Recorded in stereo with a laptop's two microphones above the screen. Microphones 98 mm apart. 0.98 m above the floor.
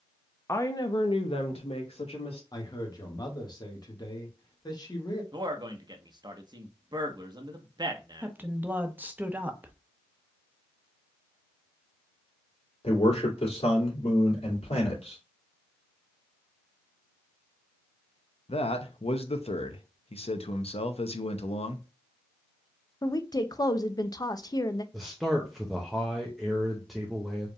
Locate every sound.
0.5 s a woman speaking: 25° left (ahead or behind), 1.0 m; by 2.4 s 70° left (ahead or behind), 1.7 m
2.5 s a man speaking: 40° left (ahead or behind), 1.6 m
5.3 s a man speaking: 40° right (ahead or behind), 1.1 m
8.2 s a woman speaking: 15° right (ahead or behind), 1.0 m
12.8 s a man speaking: 75° left (ahead or behind), 2.5 m
18.5 s a man speaking: 70° left (ahead or behind), 0.8 m
23.0 s a woman speaking: 40° left (ahead or behind), 0.6 m
24.9 s a man speaking: centre (ahead or behind), 0.6 m